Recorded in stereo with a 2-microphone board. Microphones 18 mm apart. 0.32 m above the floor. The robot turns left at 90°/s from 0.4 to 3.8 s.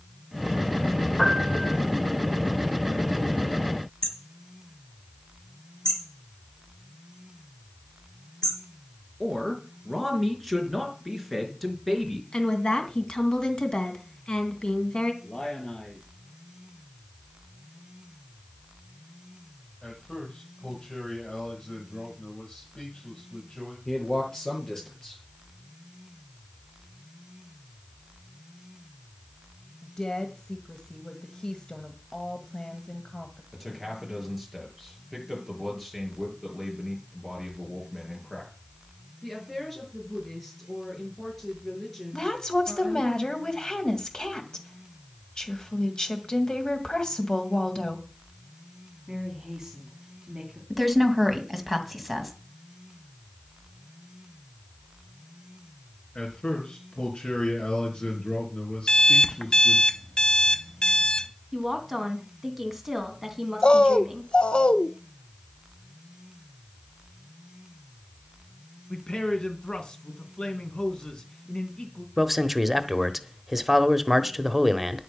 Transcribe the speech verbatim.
Or, raw meat should not be fed to baby. And with that, he tumbled into bed, and being very lionized. At first, Pulcheria Alexandrovna was speechless with joy. He had walked some distance. Dead secrecy was the keystone of all plans in conflict. I took half a dozen steps, picked up the blood-stained whip that lay beneath the body of the wolfman, and cracked. The affairs of the Buddhist or imported religion... That's what's the matter with Hannah's cat. Cheerfully chipped and irrepressible, Waldo. Mary hastened to make the... There's no hurry, as Patsy says. At first, Pulcheria Alexandrovna was speechless with... He walked on, thinking still that he must oh, be dreaming. Oh! We parried and thrust with the flaming hoses in an equal... Twelve centuries afterwards, his followers marched to the Holy Land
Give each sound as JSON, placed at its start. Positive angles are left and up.
{"t": 1.2, "sound": "a piano", "azimuth_deg": 20, "distance_m": 8.0}
{"t": 4.0, "sound": "hammering", "side_deg": 40, "distance_m": 3.0}
{"t": 9.2, "sound": "a man speaking", "side_deg": 5, "distance_m": 3.5}
{"t": 12.3, "sound": "a woman speaking", "side_deg": 65, "distance_m": 2.5}
{"t": 15.2, "sound": "a man speaking", "side_deg": 50, "distance_m": 8.0}
{"t": 19.8, "sound": "a man speaking", "side_deg": 60, "distance_m": 8.0}
{"t": 23.9, "sound": "a man speaking", "side_deg": 35, "distance_m": 8.0}
{"t": 29.8, "sound": "a woman speaking", "side_deg": 45, "distance_m": 1.5}
{"t": 33.5, "sound": "a man speaking", "side_deg": 10, "distance_m": 6.5}
{"t": 39.2, "sound": "a woman speaking", "side_deg": 20, "distance_m": 6.0}
{"t": 42.1, "sound": "a woman speaking", "side_deg": 45, "distance_m": 2.0}
{"t": 49.1, "sound": "a woman speaking", "side_deg": -25, "distance_m": 3.5}
{"t": 50.7, "sound": "a woman speaking", "side_deg": 0, "distance_m": 2.0}
{"t": 56.1, "sound": "a man speaking", "side_deg": 70, "distance_m": 3.5}
{"t": 58.9, "sound": "an alarm clock", "side_deg": 50, "distance_m": 0.8}
{"t": 61.5, "sound": "a woman speaking", "side_deg": -5, "distance_m": 3.0}
{"t": 63.6, "sound": "a bird", "side_deg": 80, "distance_m": 0.7}
{"t": 68.9, "sound": "a man speaking", "side_deg": 60, "distance_m": 3.0}
{"t": 72.2, "sound": "a man speaking", "side_deg": -10, "distance_m": 0.9}